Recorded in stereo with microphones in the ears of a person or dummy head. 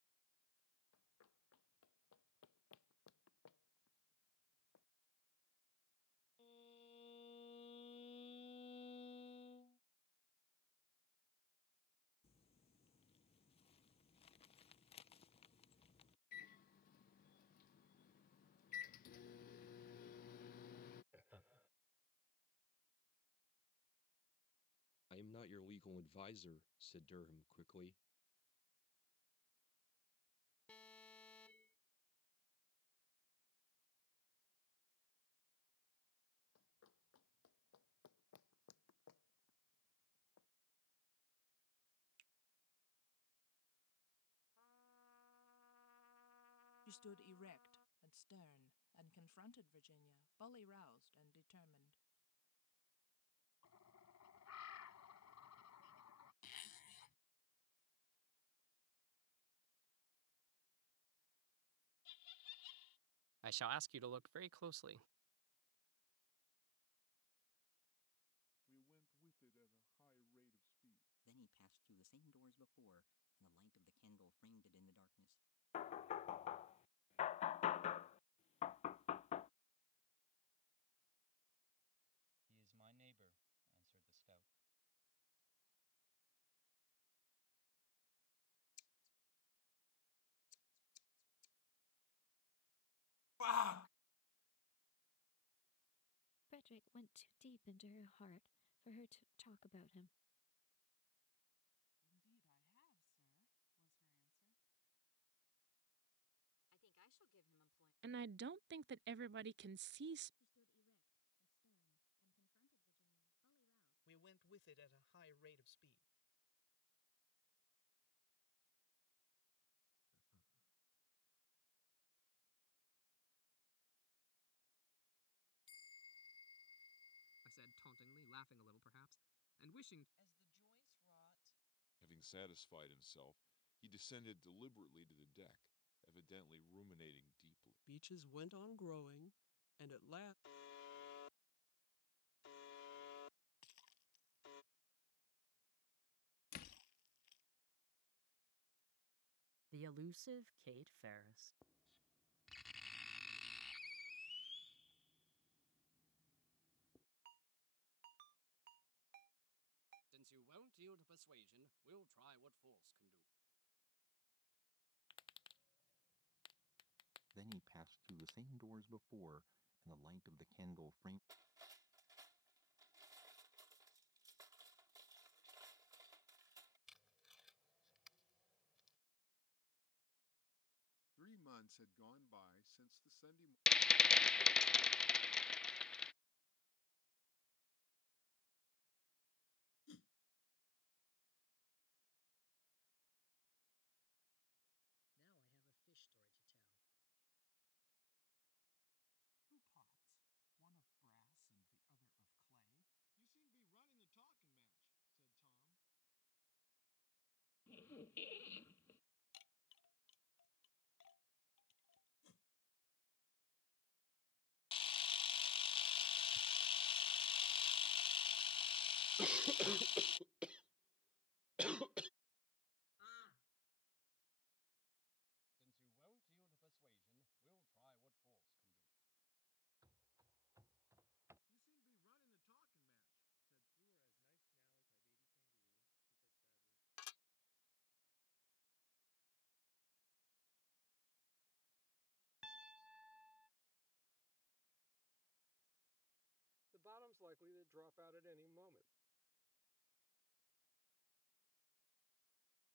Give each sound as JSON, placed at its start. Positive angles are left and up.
{"t": 0.9, "sound": "running footsteps", "side_deg": 75}
{"t": 6.4, "sound": "a violin", "side_deg": 35}
{"t": 12.2, "sound": "crumpling", "side_deg": 30}
{"t": 16.3, "sound": "a microwave", "side_deg": 45}
{"t": 21.1, "sound": "laughter", "side_deg": -5}
{"t": 25.1, "sound": "a man speaking", "side_deg": 30}
{"t": 30.7, "sound": "an alarm", "side_deg": 10}
{"t": 36.5, "sound": "running footsteps", "side_deg": 60}
{"t": 42.2, "sound": "a finger snap", "side_deg": -80}
{"t": 44.6, "sound": "a trumpet", "side_deg": 80}
{"t": 46.9, "sound": "a woman speaking", "side_deg": 85}
{"t": 53.6, "sound": "a bird", "side_deg": 80}
{"t": 56.4, "sound": "a zipper", "side_deg": 45}
{"t": 62.0, "sound": "laughter", "side_deg": 80}
{"t": 63.4, "sound": "a man speaking", "side_deg": -70}
{"t": 68.7, "sound": "a man speaking", "side_deg": 15}
{"t": 71.2, "sound": "a man speaking", "side_deg": 85}
{"t": 75.7, "sound": "knocking", "side_deg": 35}
{"t": 82.5, "sound": "a man speaking", "side_deg": -35}
{"t": 88.8, "sound": "scissors", "side_deg": 40}
{"t": 93.4, "sound": "a shout", "side_deg": 85}
{"t": 96.5, "sound": "a woman speaking", "side_deg": 35}
{"t": 102.0, "sound": "a woman speaking", "side_deg": 50}
{"t": 106.7, "sound": "a woman speaking", "side_deg": 80}
{"t": 108.0, "sound": "a woman speaking", "side_deg": -45}
{"t": 110.4, "sound": "a woman speaking", "side_deg": 80}
{"t": 114.1, "sound": "a man speaking", "side_deg": 65}
{"t": 120.1, "sound": "laughter", "side_deg": 70}
{"t": 125.7, "sound": "a bell", "side_deg": 30}
{"t": 127.5, "sound": "a man speaking", "side_deg": 55}
{"t": 130.2, "sound": "a woman speaking", "side_deg": 60}
{"t": 132.0, "sound": "a man speaking", "side_deg": 25}
{"t": 137.9, "sound": "a woman speaking", "side_deg": 80}
{"t": 140.4, "sound": "a buzzer", "side_deg": 55}
{"t": 143.6, "sound": "breaking glass", "side_deg": 85}
{"t": 146.5, "sound": "a door slam", "side_deg": 55}
{"t": 149.7, "sound": "a woman speaking", "side_deg": -60}
{"t": 151.6, "sound": "writing", "side_deg": 0}
{"t": 157.2, "sound": "a ringtone", "side_deg": -45}
{"t": 160.1, "sound": "a man speaking", "side_deg": -75}
{"t": 165.1, "sound": "tapping", "side_deg": 25}
{"t": 167.3, "sound": "a man speaking", "side_deg": -15}
{"t": 171.3, "sound": "cutlery clinking", "side_deg": -15}
{"t": 176.9, "sound": "tape being pulled", "side_deg": 0}
{"t": 181.2, "sound": "a man speaking", "side_deg": 80}
{"t": 183.7, "sound": "a rattle", "side_deg": 10}
{"t": 189.9, "sound": "a whoosh", "side_deg": 65}
{"t": 195.2, "sound": "a man speaking", "side_deg": 55}
{"t": 199.5, "sound": "a woman speaking", "side_deg": 50}
{"t": 203.2, "sound": "a man speaking", "side_deg": 40}
{"t": 207.7, "sound": "a squeak", "side_deg": 10}
{"t": 209.3, "sound": "a chime", "side_deg": 70}
{"t": 212.2, "sound": "a whoosh", "side_deg": 65}
{"t": 214.7, "sound": "a camera shutter", "side_deg": 25}
{"t": 219.2, "sound": "a cough", "side_deg": 0}
{"t": 223.0, "sound": "a scream", "side_deg": 50}
{"t": 225.6, "sound": "a man speaking", "side_deg": 5}
{"t": 229.8, "sound": "running footsteps", "side_deg": -15}
{"t": 231.5, "sound": "a man speaking", "side_deg": 55}
{"t": 233.8, "sound": "a man speaking", "side_deg": 50}
{"t": 237.0, "sound": "dishes clattering", "side_deg": 80}
{"t": 242.4, "sound": "a piano", "side_deg": -5}
{"t": 246.7, "sound": "a woman speaking", "side_deg": -10}